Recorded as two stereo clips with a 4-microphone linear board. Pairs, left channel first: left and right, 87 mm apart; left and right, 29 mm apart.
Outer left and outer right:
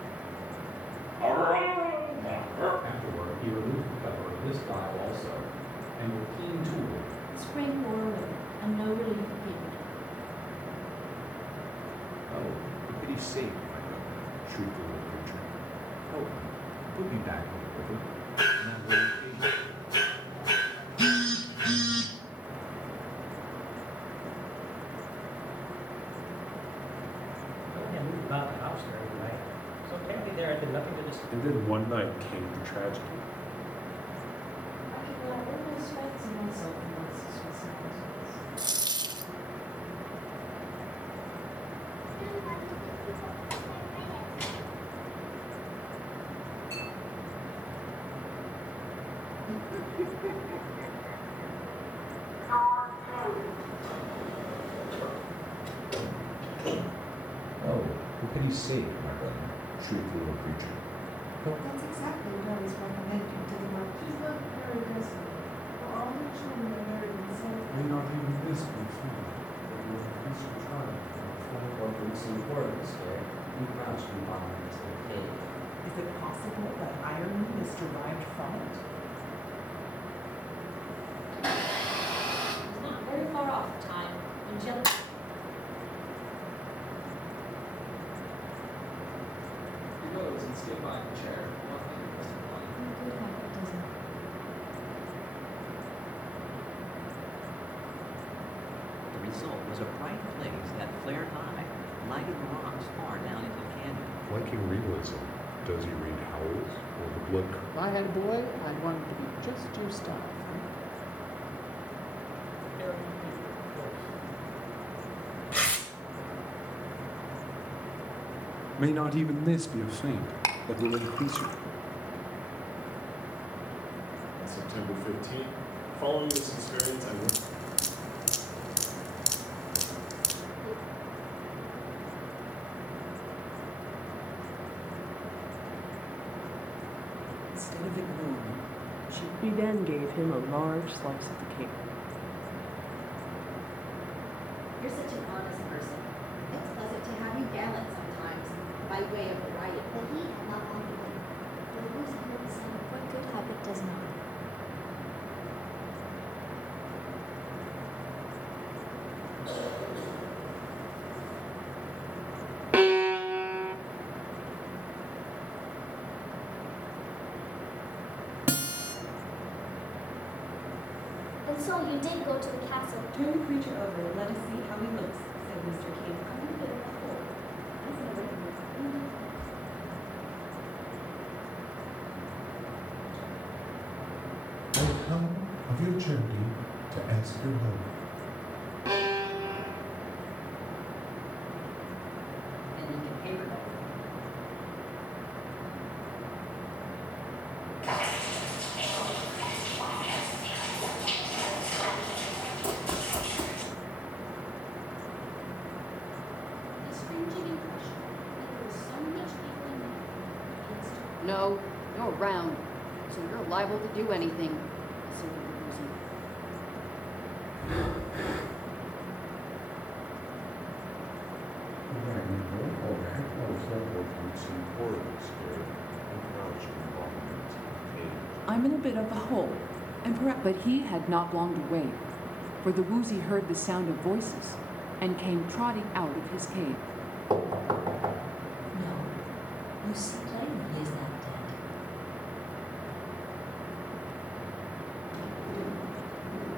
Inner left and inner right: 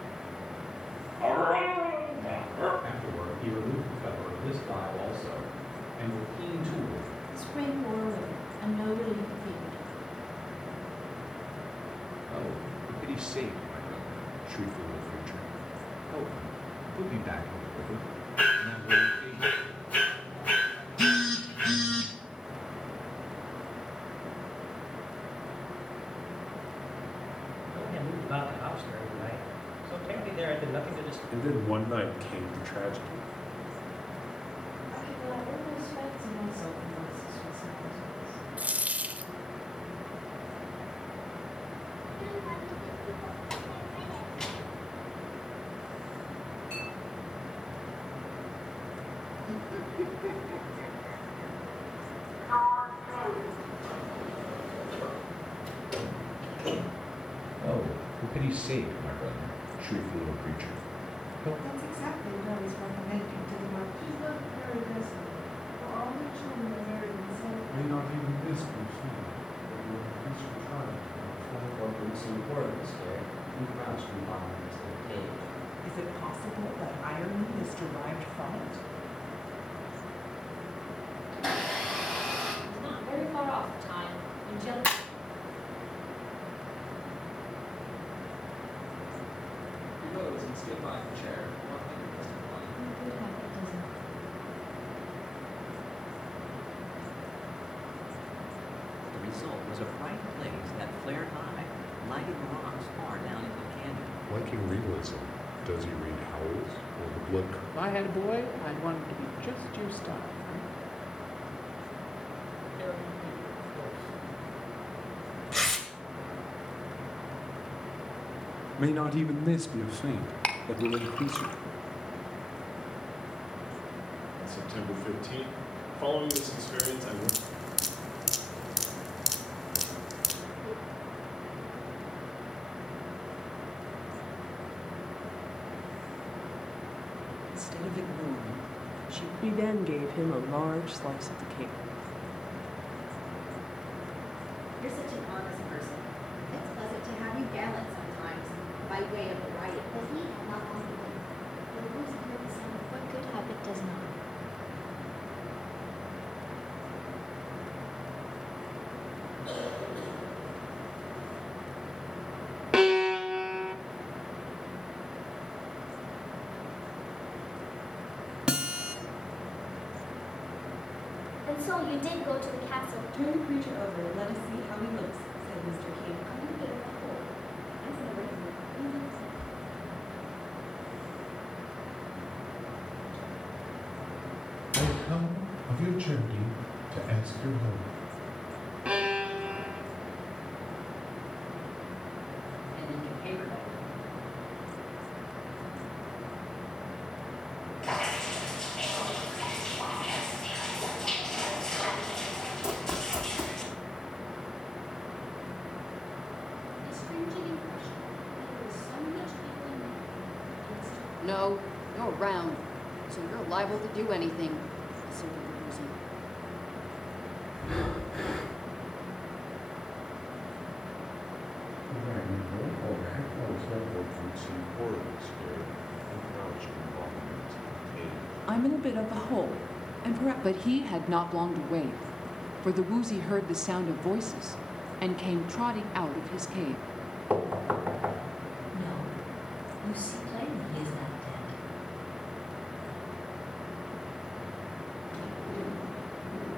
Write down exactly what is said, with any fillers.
Afterward, he removed the cover of this file also, and with keen tool, sprang forward, and nobody interfered. Oh, for pity's sake, my brother, truthful old Richard. Oh, we'll be back on the river, and that way about the house there every night. So technically there I did nothing to just... And then one night came the tragedy. Okay, well, I always fancy myself in my sister's house. Oh, for pity's sake, my brother, truthful little creature. Oh. That's exactly what I was recommending to the Marquis of Paradise. For all the children are married and said, may not even this be true, but you are a Christian child. What brings you words, Gary? You must move on to the pig. Is it possible that irony is derived from it? It's not very far off the time until... and stay by the chair. One thing that doesn't apply. The result was a bright blaze that flared high, lighting the rocks far down into the canyon. Liking realism, does he read Howells or the Blick? If I had a boy, I'd want him to be just your style. May not even this be a feint that will increase you. On September fifteenth, following this experience, I went. Instead of ignoring, she then gave him a large slice of the cake. You're such an honest person. It's pleasant to have you gallant sometimes. By way of variety, but he had not wanted him. The rules of the son, what good habit does not? And so you did go to the castle. Turn the creature over and let us see how he looks, said Mister King. I'm going to get him a hole. I'm going to bring him. I have come of your journey to ask your home. And then your paper back. No, you're around, so you're liable to do anything. So I'm in a bit of a hole, and perhaps... But he had not long to wait, for the Woozy heard the sound of voices and came trotting out of his cave. No, you see plainly he is not dead.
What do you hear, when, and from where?
1.2 s a dog barking: 15° right (ahead or behind), 3.5 m
2.8 s a man speaking: 20° right (ahead or behind), 3 m
7.3 s a woman speaking: 20° left (ahead or behind), 4.5 m
12.3 s a man speaking: 30° right (ahead or behind), 1.2 m
18.4 s hammering: 55° left (ahead or behind), 5 m
21.0 s a phone buzzing: 10° left (ahead or behind), 3 m
27.7 s a man speaking: 25° right (ahead or behind), 3 m
31.3 s a man speaking: 15° left (ahead or behind), 1.2 m
34.9 s a woman speaking: 40° left (ahead or behind), 3 m
38.6 s a dropped coin: 55° right (ahead or behind), 0.6 m
42.0 s a child speaking: 30° left (ahead or behind), 3 m
46.7 s a clink: 30° left (ahead or behind), 4 m
49.5 s laughter: 10° right (ahead or behind), 1.3 m
52.5 s a sliding door: 10° left (ahead or behind), 7 m
57.6 s a man speaking: 45° right (ahead or behind), 3 m
61.6 s a woman speaking: 80° left, 5 m
64.0 s a woman speaking: 50° left (ahead or behind), 3.5 m
67.7 s a man speaking: 45° left (ahead or behind), 4.5 m
71.8 s a man speaking: 40° left (ahead or behind), 2.5 m
75.8 s a woman speaking: 25° left (ahead or behind), 2.5 m
81.3 s a blender: 15° left (ahead or behind), 5 m
82.7 s a woman speaking: 10° left (ahead or behind), 5.5 m
84.8 s breaking glass: 50° left (ahead or behind), 6 m
90.0 s a man speaking: 80° left, 6.5 m
92.8 s a woman speaking: 65° left (ahead or behind), 3 m
99.1 s a man speaking: 10° right (ahead or behind), 1.4 m
104.3 s a man speaking: 15° left (ahead or behind), 1.2 m
107.8 s a woman speaking: 55° left (ahead or behind), 0.9 m
112.8 s tearing paper: 15° left (ahead or behind), 1.4 m
118.8 s a man speaking: centre (ahead or behind), 0.7 m
120.4 s a clink: 40° left (ahead or behind), 0.8 m
124.4 s a man speaking: 30° left (ahead or behind), 2.5 m
126.3 s dripping: 5° left (ahead or behind), 0.9 m
130.6 s a cowbell: 75° left (ahead or behind), 5.5 m
137.5 s a woman speaking: 25° right (ahead or behind), 0.9 m
139.4 s a woman speaking: 15° right (ahead or behind), 0.6 m
144.8 s a woman speaking: 5° left (ahead or behind), 5 m
149.9 s a woman speaking: 80° left, 4.5 m
152.9 s a woman speaking: 35° left (ahead or behind), 1.3 m
159.4 s a cough: 75° left (ahead or behind), 4 m
162.7 s a violin: 15° right (ahead or behind), 0.6 m
168.5 s a guitar: 25° right (ahead or behind), 1.1 m
171.5 s a woman speaking: 60° left (ahead or behind), 2.5 m
173.1 s a woman speaking: 10° left (ahead or behind), 1.6 m
176.2 s a woman speaking: 45° left (ahead or behind), 6 m
177.8 s a woman speaking: 5° right (ahead or behind), 4 m
179.4 s a door slam: 80° left, 3 m
184.8 s a man speaking: 40° right (ahead or behind), 1.9 m
188.8 s a violin: 40° right (ahead or behind), 1.4 m
192.7 s a man speaking: 50° left (ahead or behind), 4.5 m
197.8 s dripping: 20° left (ahead or behind), 3 m
202.6 s running footsteps: 20° right (ahead or behind), 1.9 m
206.8 s a woman speaking: 5° left (ahead or behind), 5 m
211.2 s a woman speaking: 15° left (ahead or behind), 0.8 m
217.6 s breathing: 25° left (ahead or behind), 2.0 m
221.9 s a man speaking: 35° left (ahead or behind), 3 m
223.9 s a man speaking: 35° left (ahead or behind), 1.9 m
228.5 s a woman speaking: centre (ahead or behind), 0.8 m
230.4 s a woman speaking: 20° right (ahead or behind), 0.6 m
237.3 s knocking: 60° right (ahead or behind), 0.9 m
238.7 s a woman speaking: 60° left (ahead or behind), 4.5 m
245.1 s a sliding door: 65° left (ahead or behind), 3 m